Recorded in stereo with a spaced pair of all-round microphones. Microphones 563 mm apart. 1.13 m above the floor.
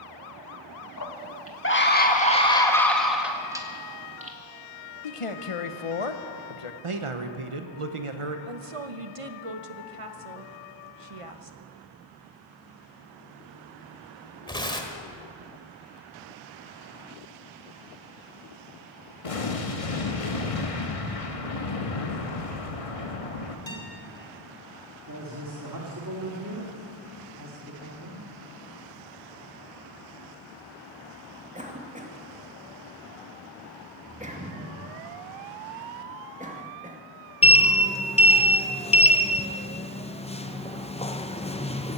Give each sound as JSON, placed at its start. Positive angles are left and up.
{"t": 1.0, "sound": "a scream", "side_deg": 35, "distance_m": 1.9}
{"t": 5.0, "sound": "a man speaking", "side_deg": 65, "distance_m": 1.0}
{"t": 6.8, "sound": "a man speaking", "side_deg": -60, "distance_m": 0.9}
{"t": 8.5, "sound": "a woman speaking", "side_deg": -65, "distance_m": 1.2}
{"t": 14.5, "sound": "tearing paper", "side_deg": 10, "distance_m": 1.5}
{"t": 19.2, "sound": "an explosion", "side_deg": 70, "distance_m": 1.1}
{"t": 23.7, "sound": "a guitar", "side_deg": 50, "distance_m": 2.5}
{"t": 25.1, "sound": "a woman speaking", "side_deg": -35, "distance_m": 2.0}
{"t": 31.6, "sound": "a cough", "side_deg": -10, "distance_m": 2.0}
{"t": 37.4, "sound": "a sliding door", "side_deg": 10, "distance_m": 0.5}